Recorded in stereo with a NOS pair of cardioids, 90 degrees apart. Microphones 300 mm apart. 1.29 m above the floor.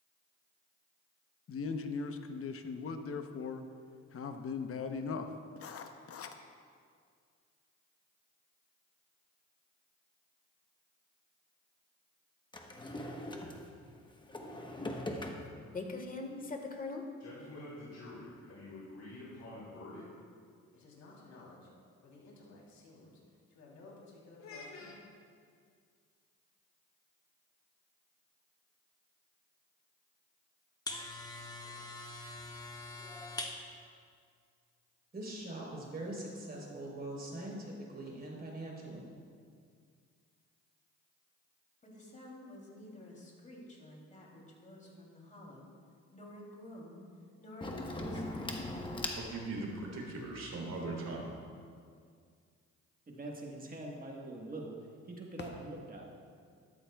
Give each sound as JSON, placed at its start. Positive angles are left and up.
{"t": 1.5, "sound": "a man speaking", "azimuth_deg": 50, "distance_m": 0.9}
{"t": 5.6, "sound": "writing", "azimuth_deg": 50, "distance_m": 0.8}
{"t": 12.5, "sound": "a drawer", "azimuth_deg": 15, "distance_m": 1.1}
{"t": 15.7, "sound": "a woman speaking", "azimuth_deg": 30, "distance_m": 1.5}
{"t": 17.2, "sound": "a man speaking", "azimuth_deg": 60, "distance_m": 4.0}
{"t": 20.7, "sound": "a man speaking", "azimuth_deg": 65, "distance_m": 3.5}
{"t": 24.4, "sound": "a child speaking", "azimuth_deg": 65, "distance_m": 3.0}
{"t": 30.9, "sound": "a buzzer", "azimuth_deg": 15, "distance_m": 1.2}
{"t": 35.1, "sound": "a woman speaking", "azimuth_deg": -30, "distance_m": 4.0}
{"t": 41.8, "sound": "a woman speaking", "azimuth_deg": 25, "distance_m": 3.0}
{"t": 47.6, "sound": "a crack", "azimuth_deg": 15, "distance_m": 1.3}
{"t": 49.1, "sound": "a man speaking", "azimuth_deg": -60, "distance_m": 3.0}
{"t": 53.1, "sound": "a man speaking", "azimuth_deg": -30, "distance_m": 1.5}
{"t": 55.4, "sound": "a splash", "azimuth_deg": 40, "distance_m": 1.3}